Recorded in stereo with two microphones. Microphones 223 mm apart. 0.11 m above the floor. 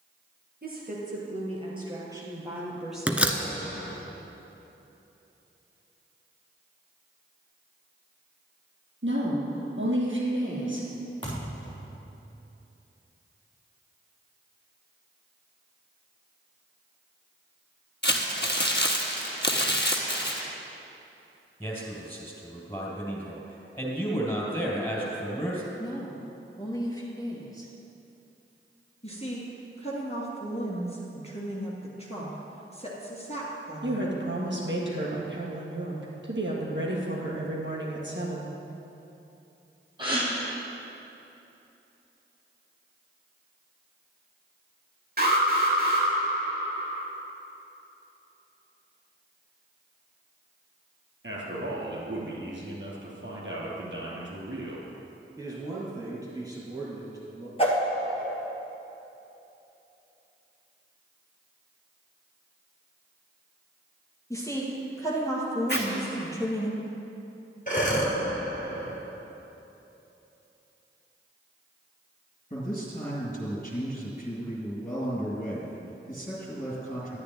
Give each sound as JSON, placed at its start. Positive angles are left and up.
{"t": 0.6, "sound": "a woman speaking", "side_deg": -45, "distance_m": 2.5}
{"t": 3.1, "sound": "a door slam", "side_deg": -5, "distance_m": 0.9}
{"t": 9.0, "sound": "a woman speaking", "side_deg": -60, "distance_m": 3.0}
{"t": 11.2, "sound": "a thud", "side_deg": 20, "distance_m": 4.0}
{"t": 18.0, "sound": "crumpling", "side_deg": 50, "distance_m": 1.0}
{"t": 21.6, "sound": "a man speaking", "side_deg": 15, "distance_m": 2.0}
{"t": 25.8, "sound": "a woman speaking", "side_deg": 15, "distance_m": 2.0}
{"t": 29.0, "sound": "a woman speaking", "side_deg": 30, "distance_m": 1.8}
{"t": 33.8, "sound": "a woman speaking", "side_deg": -60, "distance_m": 2.5}
{"t": 40.0, "sound": "a gasp", "side_deg": -20, "distance_m": 3.0}
{"t": 45.2, "sound": "an alarm", "side_deg": -45, "distance_m": 3.0}
{"t": 51.2, "sound": "a man speaking", "side_deg": -60, "distance_m": 2.5}
{"t": 55.4, "sound": "a man speaking", "side_deg": -15, "distance_m": 3.5}
{"t": 57.6, "sound": "a whoosh", "side_deg": 25, "distance_m": 2.0}
{"t": 64.3, "sound": "a woman speaking", "side_deg": 15, "distance_m": 2.5}
{"t": 65.7, "sound": "a zipper", "side_deg": 50, "distance_m": 1.5}
{"t": 67.7, "sound": "breathing", "side_deg": 40, "distance_m": 2.5}
{"t": 72.5, "sound": "a man speaking", "side_deg": 30, "distance_m": 2.0}